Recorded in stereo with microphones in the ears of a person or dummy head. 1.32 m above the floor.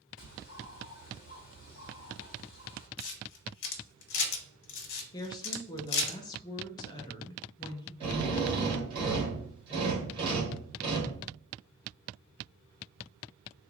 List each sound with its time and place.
0.2 s a bird: 50° left (ahead or behind), 1.0 m
3.0 s a camera shutter: 65° left (ahead or behind), 0.9 m
5.1 s a woman speaking: 20° left (ahead or behind), 0.5 m
8.0 s a drill: 30° right (ahead or behind), 2.0 m